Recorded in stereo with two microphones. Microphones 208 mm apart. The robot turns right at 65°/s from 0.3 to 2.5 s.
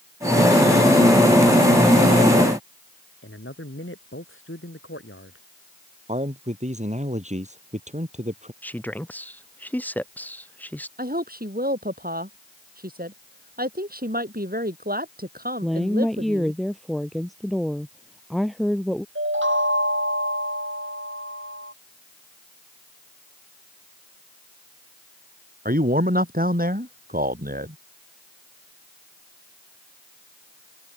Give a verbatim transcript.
In another minute, both stood in the courtyard. Armed with these analogies, we turned to the pr- She drinks, she sips, she's... I hope she will, Papa, she said. I think she might be very glad to come Laying and live with you. Laying my ear, therefore, against the door, I heard what... Are you warm enough down there? Called Ned.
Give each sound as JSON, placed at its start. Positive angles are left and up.
{"t": 3.2, "sound": "a man speaking", "side_deg": 75}
{"t": 6.1, "sound": "a man speaking", "side_deg": -35}
{"t": 8.6, "sound": "a man speaking", "side_deg": 10}
{"t": 11.0, "sound": "a woman speaking", "side_deg": -45}
{"t": 15.6, "sound": "a woman speaking", "side_deg": 0}
{"t": 19.1, "sound": "a chime", "side_deg": -70}
{"t": 25.6, "sound": "a man speaking", "side_deg": -45}